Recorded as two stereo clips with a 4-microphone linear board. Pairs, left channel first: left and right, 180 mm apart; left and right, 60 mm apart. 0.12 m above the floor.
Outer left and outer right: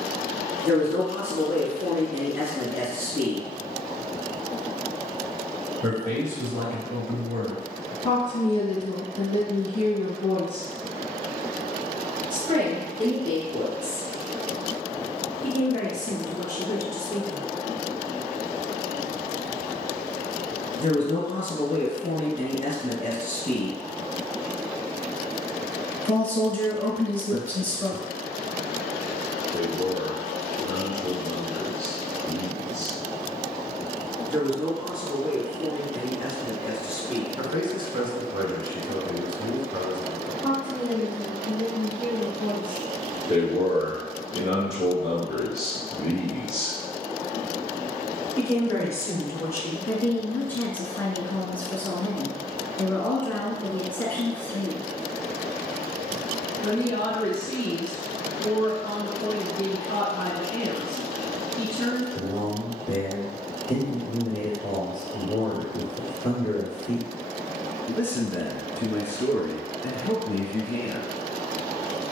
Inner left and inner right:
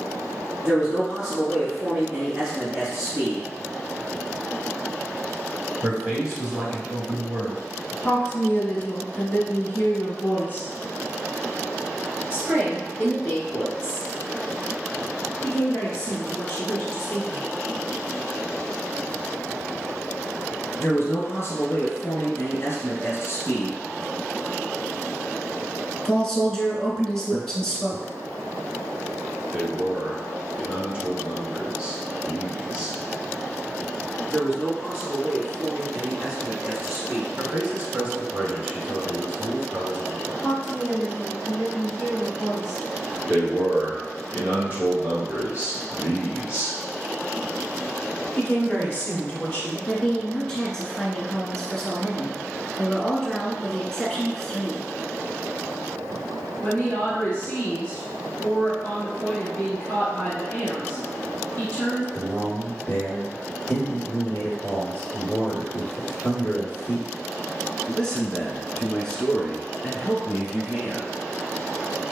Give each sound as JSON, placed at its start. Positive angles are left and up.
{"t": 0.6, "sound": "a man speaking", "side_deg": -15, "distance_m": 1.2}
{"t": 5.8, "sound": "a man speaking", "side_deg": -15, "distance_m": 1.8}
{"t": 8.0, "sound": "a woman speaking", "side_deg": 30, "distance_m": 1.6}
{"t": 12.3, "sound": "a woman speaking", "side_deg": -30, "distance_m": 1.7}
{"t": 15.4, "sound": "a woman speaking", "side_deg": 20, "distance_m": 1.1}
{"t": 20.8, "sound": "a man speaking", "side_deg": 40, "distance_m": 1.5}
{"t": 26.1, "sound": "a man speaking", "side_deg": 10, "distance_m": 1.1}
{"t": 29.5, "sound": "a man speaking", "side_deg": -20, "distance_m": 1.2}
{"t": 34.3, "sound": "a man speaking", "side_deg": -5, "distance_m": 2.0}
{"t": 37.4, "sound": "a man speaking", "side_deg": -25, "distance_m": 1.1}
{"t": 40.4, "sound": "a woman speaking", "side_deg": -5, "distance_m": 2.0}
{"t": 43.3, "sound": "a man speaking", "side_deg": -25, "distance_m": 1.9}
{"t": 48.4, "sound": "a woman speaking", "side_deg": 20, "distance_m": 1.4}
{"t": 49.9, "sound": "a woman speaking", "side_deg": 10, "distance_m": 1.2}
{"t": 56.6, "sound": "a woman speaking", "side_deg": 15, "distance_m": 1.8}
{"t": 62.1, "sound": "a man speaking", "side_deg": 25, "distance_m": 1.2}
{"t": 67.9, "sound": "a man speaking", "side_deg": 10, "distance_m": 1.2}